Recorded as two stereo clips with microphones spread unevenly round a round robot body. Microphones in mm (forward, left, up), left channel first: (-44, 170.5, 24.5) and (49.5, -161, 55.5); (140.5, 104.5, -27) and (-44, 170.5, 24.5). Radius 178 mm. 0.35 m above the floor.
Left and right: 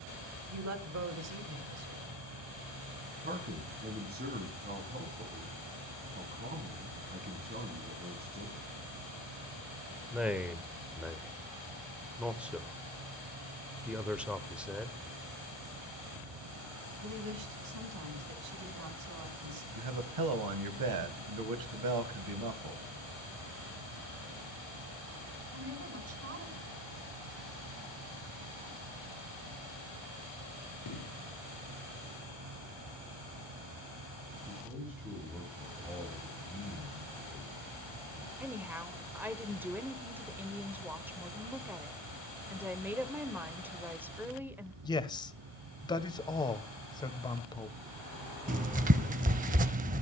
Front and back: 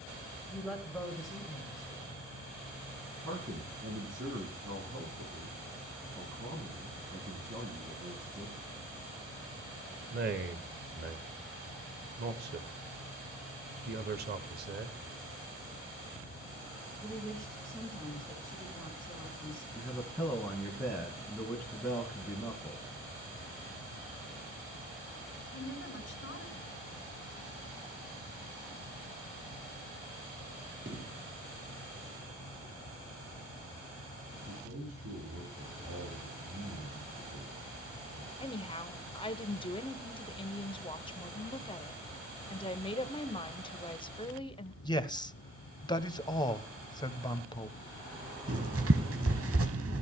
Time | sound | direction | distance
0.5 | a woman speaking | 90° right | 1.8 m
3.2 | a man speaking | 140° right | 3.5 m
10.1 | a man speaking | 165° right | 1.0 m
17.0 | a woman speaking | 115° right | 3.5 m
19.7 | a man speaking | 100° right | 2 m
25.5 | a woman speaking | 20° right | 4 m
30.9 | an explosion | 135° left | 6.5 m
34.4 | a man speaking | 160° right | 4 m
38.4 | a woman speaking | 15° left | 1.1 m
44.8 | a man speaking | 35° left | 1.4 m
48.5 | writing | 145° right | 0.7 m